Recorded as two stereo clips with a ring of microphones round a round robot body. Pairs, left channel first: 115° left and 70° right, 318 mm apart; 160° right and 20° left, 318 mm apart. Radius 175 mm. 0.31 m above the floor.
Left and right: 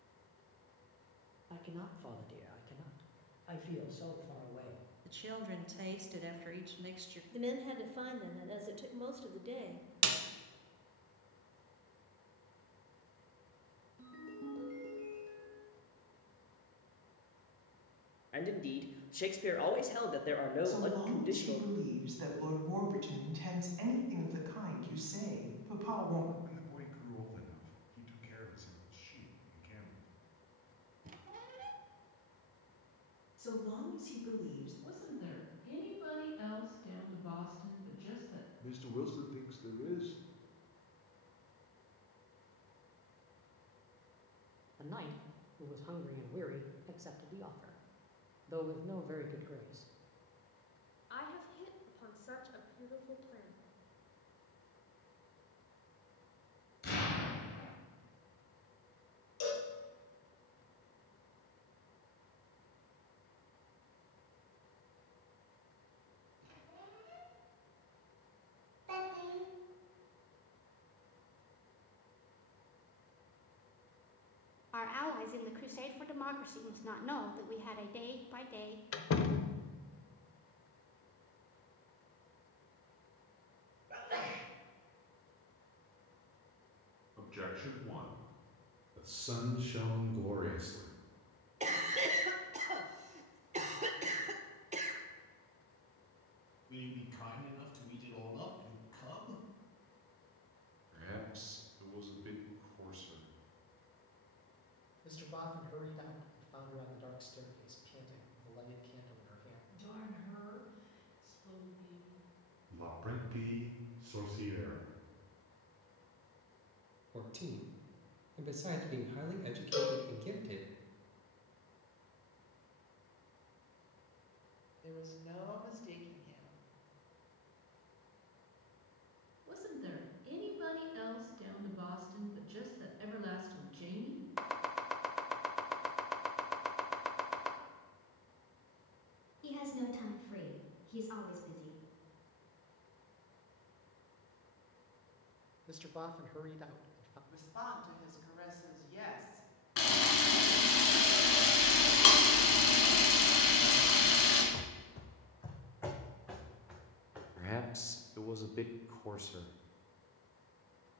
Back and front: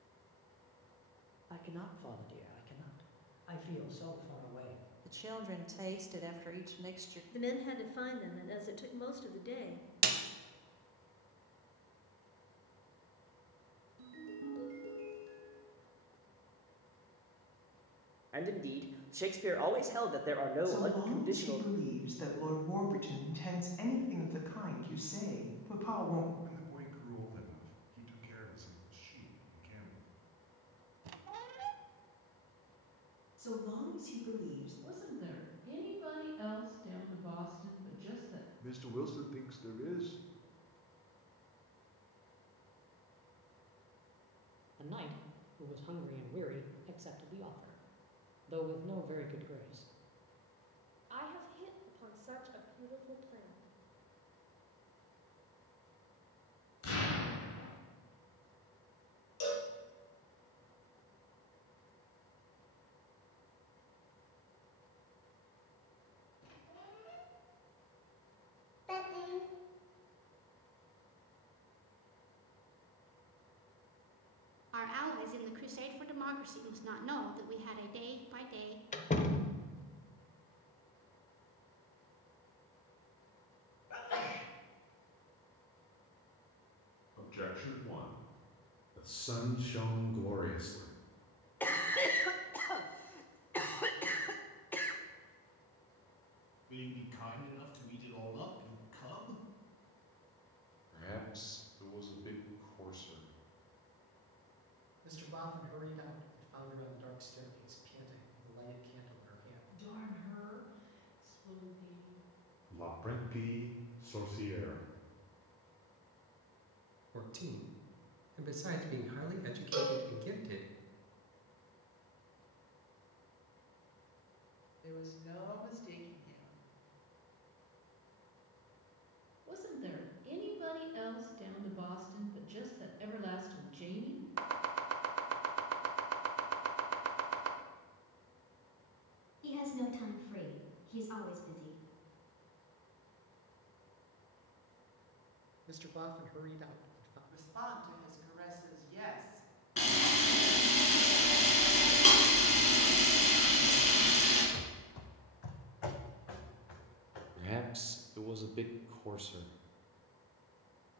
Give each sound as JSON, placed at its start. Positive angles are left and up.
{"t": 1.5, "sound": "a man speaking", "azimuth_deg": -35, "distance_m": 1.2}
{"t": 5.0, "sound": "a woman speaking", "azimuth_deg": -50, "distance_m": 1.0}
{"t": 7.3, "sound": "a woman speaking", "azimuth_deg": -125, "distance_m": 1.0}
{"t": 10.0, "sound": "a snare drum", "azimuth_deg": -35, "distance_m": 0.8}
{"t": 14.0, "sound": "a ringtone", "azimuth_deg": 15, "distance_m": 2.5}
{"t": 18.3, "sound": "a man speaking", "azimuth_deg": 95, "distance_m": 0.9}
{"t": 20.6, "sound": "a woman speaking", "azimuth_deg": -75, "distance_m": 2.0}
{"t": 26.4, "sound": "a man speaking", "azimuth_deg": 65, "distance_m": 2.0}
{"t": 31.0, "sound": "a squeak", "azimuth_deg": 0, "distance_m": 0.5}
{"t": 33.4, "sound": "a woman speaking", "azimuth_deg": 160, "distance_m": 4.0}
{"t": 34.8, "sound": "a woman speaking", "azimuth_deg": 100, "distance_m": 2.5}
{"t": 38.6, "sound": "a man speaking", "azimuth_deg": 115, "distance_m": 1.2}
{"t": 44.8, "sound": "a man speaking", "azimuth_deg": -5, "distance_m": 1.2}
{"t": 51.1, "sound": "a woman speaking", "azimuth_deg": 80, "distance_m": 1.3}
{"t": 56.8, "sound": "an explosion", "azimuth_deg": 165, "distance_m": 2.5}
{"t": 59.4, "sound": "a cowbell", "azimuth_deg": 155, "distance_m": 2.5}
{"t": 66.4, "sound": "a squeak", "azimuth_deg": -110, "distance_m": 3.5}
{"t": 68.9, "sound": "a child speaking", "azimuth_deg": -70, "distance_m": 1.5}
{"t": 74.7, "sound": "a woman speaking", "azimuth_deg": 30, "distance_m": 1.0}
{"t": 78.9, "sound": "a door slam", "azimuth_deg": 140, "distance_m": 0.8}
{"t": 83.9, "sound": "a sneeze", "azimuth_deg": -130, "distance_m": 1.9}
{"t": 87.2, "sound": "a man speaking", "azimuth_deg": -155, "distance_m": 3.5}
{"t": 89.0, "sound": "a man speaking", "azimuth_deg": -110, "distance_m": 1.5}
{"t": 91.6, "sound": "a cough", "azimuth_deg": -85, "distance_m": 1.1}
{"t": 96.7, "sound": "a man speaking", "azimuth_deg": -170, "distance_m": 3.0}
{"t": 100.9, "sound": "a man speaking", "azimuth_deg": -85, "distance_m": 1.8}
{"t": 105.0, "sound": "a man speaking", "azimuth_deg": 45, "distance_m": 2.0}
{"t": 109.7, "sound": "a woman speaking", "azimuth_deg": 160, "distance_m": 4.5}
{"t": 112.7, "sound": "a man speaking", "azimuth_deg": -80, "distance_m": 1.5}
{"t": 117.1, "sound": "a man speaking", "azimuth_deg": -5, "distance_m": 1.8}
{"t": 119.7, "sound": "a cowbell", "azimuth_deg": 60, "distance_m": 2.0}
{"t": 124.8, "sound": "a woman speaking", "azimuth_deg": 165, "distance_m": 1.7}
{"t": 129.5, "sound": "a woman speaking", "azimuth_deg": -40, "distance_m": 2.0}
{"t": 134.4, "sound": "chopping", "azimuth_deg": 20, "distance_m": 0.9}
{"t": 139.4, "sound": "a woman speaking", "azimuth_deg": 160, "distance_m": 3.0}
{"t": 145.7, "sound": "a man speaking", "azimuth_deg": 20, "distance_m": 0.9}
{"t": 147.3, "sound": "a woman speaking", "azimuth_deg": 65, "distance_m": 2.0}
{"t": 149.8, "sound": "a camera shutter", "azimuth_deg": 135, "distance_m": 2.0}
{"t": 154.5, "sound": "running footsteps", "azimuth_deg": 150, "distance_m": 0.8}
{"t": 157.4, "sound": "a man speaking", "azimuth_deg": 50, "distance_m": 0.8}